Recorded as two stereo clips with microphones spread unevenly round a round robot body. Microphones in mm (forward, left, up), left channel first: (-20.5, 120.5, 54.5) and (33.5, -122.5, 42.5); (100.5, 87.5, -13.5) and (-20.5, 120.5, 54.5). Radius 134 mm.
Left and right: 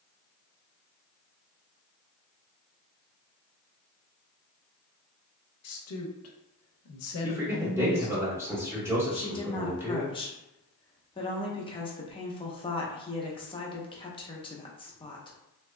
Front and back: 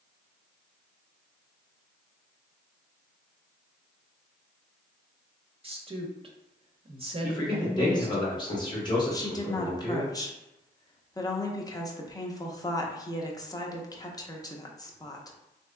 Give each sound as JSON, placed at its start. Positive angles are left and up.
{"t": 5.6, "sound": "a woman speaking", "azimuth_deg": 100, "distance_m": 0.7}
{"t": 7.2, "sound": "a man speaking", "azimuth_deg": 0, "distance_m": 1.4}
{"t": 9.1, "sound": "a woman speaking", "azimuth_deg": 30, "distance_m": 0.8}